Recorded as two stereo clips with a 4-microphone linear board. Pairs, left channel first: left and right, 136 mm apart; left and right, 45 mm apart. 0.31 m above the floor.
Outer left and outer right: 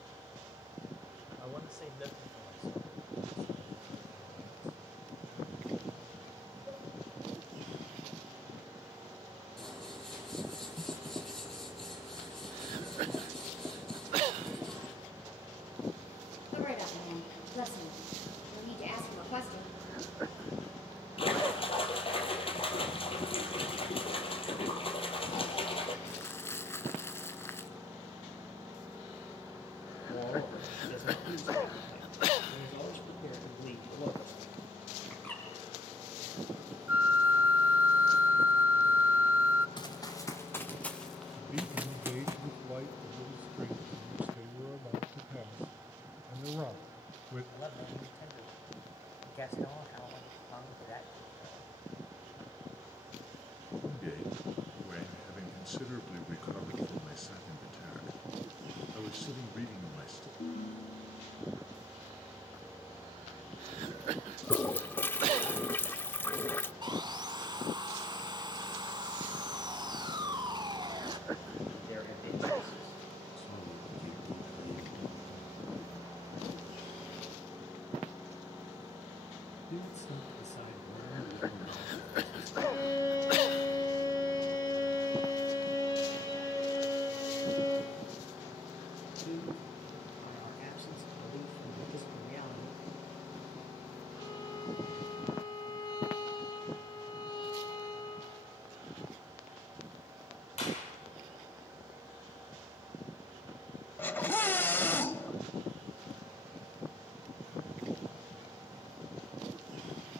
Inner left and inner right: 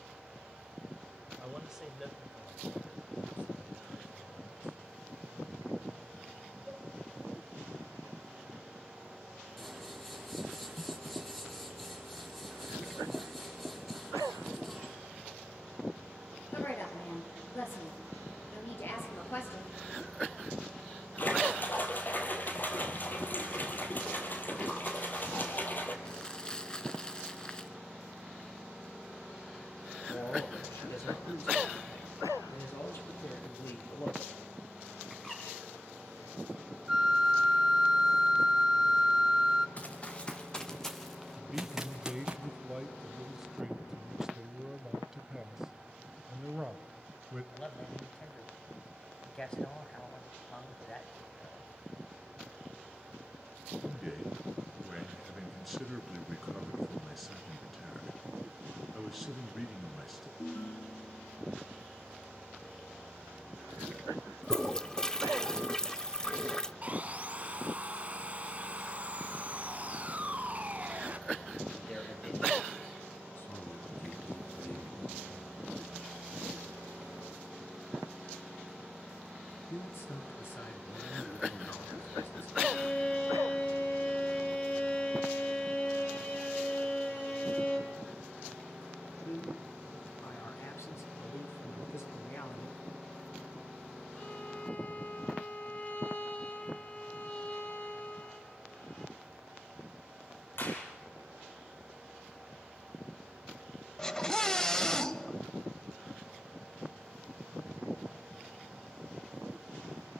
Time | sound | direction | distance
1.4 | a man speaking | 20° right (ahead or behind) | 1.3 m
6.7 | a cowbell | 10° left (ahead or behind) | 6 m
9.6 | scissors | 5° left (ahead or behind) | 4 m
16.5 | a woman speaking | 55° left (ahead or behind) | 6.5 m
21.2 | a splash | 40° left (ahead or behind) | 2.5 m
26.1 | crumpling | 20° left (ahead or behind) | 0.9 m
30.1 | a man speaking | 75° left (ahead or behind) | 6.5 m
35.1 | a bird | 15° left (ahead or behind) | 9.5 m
36.9 | a flute | 15° right (ahead or behind) | 0.7 m
39.8 | running footsteps | 35° left (ahead or behind) | 3 m
41.4 | a man speaking | 10° right (ahead or behind) | 1.5 m
47.5 | a man speaking | 20° left (ahead or behind) | 2.5 m
53.8 | a man speaking | centre (ahead or behind) | 4.5 m
60.4 | a ringtone | 70° left (ahead or behind) | 1.6 m
64.4 | a toilet flushing | 15° left (ahead or behind) | 0.7 m
66.8 | sawing | 35° right (ahead or behind) | 0.9 m
71.8 | a man speaking | 25° left (ahead or behind) | 8 m
73.4 | a man speaking | 50° left (ahead or behind) | 1.8 m
79.7 | a man speaking | 60° left (ahead or behind) | 3 m
82.6 | a violin | 30° left (ahead or behind) | 6 m
89.2 | a man speaking | 70° left (ahead or behind) | 3.5 m
94.2 | a violin | 35° left (ahead or behind) | 1.6 m
100.6 | a clap | 60° left (ahead or behind) | 9.5 m
104.0 | a scream | 15° left (ahead or behind) | 1.2 m